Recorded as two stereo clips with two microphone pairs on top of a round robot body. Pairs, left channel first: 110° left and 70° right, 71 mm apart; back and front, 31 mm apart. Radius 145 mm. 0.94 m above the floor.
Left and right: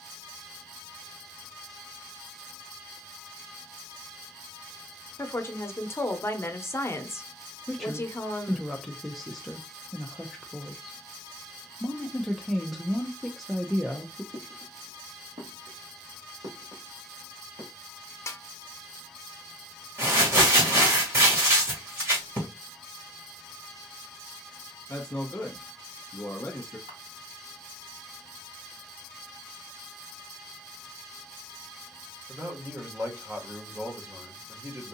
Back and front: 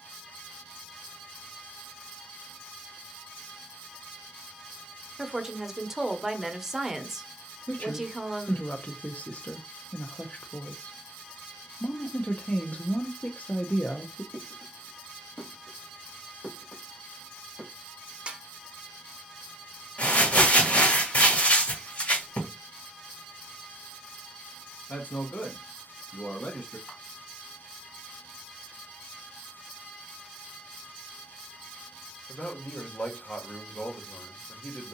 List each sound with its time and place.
5.2 s a woman speaking: 85° left, 1.0 m
7.7 s a woman speaking: 155° right, 0.6 m
14.3 s footsteps: 105° right, 1.5 m; by 17.7 s 50° right, 2.5 m
18.3 s a snare drum: 60° left, 0.7 m
20.0 s crumpling: 125° right, 1.5 m
24.9 s a man speaking: 165° left, 1.3 m
26.9 s a camera shutter: 95° right, 2.5 m
32.3 s a man speaking: 130° right, 1.3 m